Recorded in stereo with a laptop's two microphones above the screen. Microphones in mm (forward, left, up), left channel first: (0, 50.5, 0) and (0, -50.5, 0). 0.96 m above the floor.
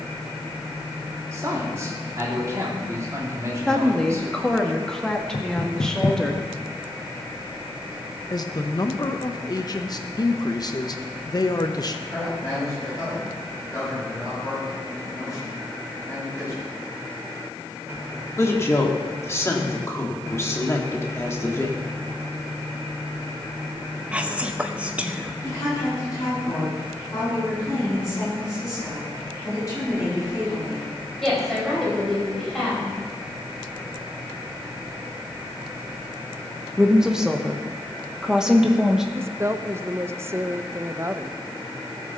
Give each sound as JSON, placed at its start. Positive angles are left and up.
{"t": 1.3, "sound": "a man speaking", "side_deg": -30, "distance_m": 2.5}
{"t": 3.7, "sound": "a woman speaking", "side_deg": 5, "distance_m": 1.9}
{"t": 5.3, "sound": "knocking", "side_deg": 45, "distance_m": 1.7}
{"t": 8.3, "sound": "a man speaking", "side_deg": 40, "distance_m": 1.0}
{"t": 12.1, "sound": "a man speaking", "side_deg": 30, "distance_m": 7.0}
{"t": 18.4, "sound": "a woman speaking", "side_deg": 30, "distance_m": 1.5}
{"t": 24.1, "sound": "whispering", "side_deg": -15, "distance_m": 0.6}
{"t": 25.4, "sound": "a woman speaking", "side_deg": 30, "distance_m": 7.5}
{"t": 31.2, "sound": "a woman speaking", "side_deg": 5, "distance_m": 4.5}
{"t": 36.8, "sound": "a woman speaking", "side_deg": -5, "distance_m": 1.0}
{"t": 39.1, "sound": "a woman speaking", "side_deg": -25, "distance_m": 0.6}